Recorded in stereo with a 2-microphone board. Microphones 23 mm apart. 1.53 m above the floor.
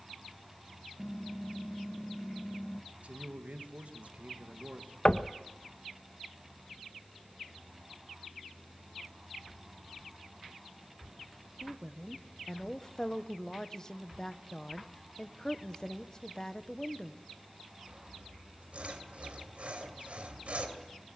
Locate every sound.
1.0 s typing on a keyboard: 55° left (ahead or behind), 0.9 m
2.9 s a man speaking: 80° right, 2 m
5.0 s knocking: 40° left (ahead or behind), 0.9 m
11.6 s a woman speaking: 25° left (ahead or behind), 1.2 m
17.9 s sawing: 65° right (ahead or behind), 2.5 m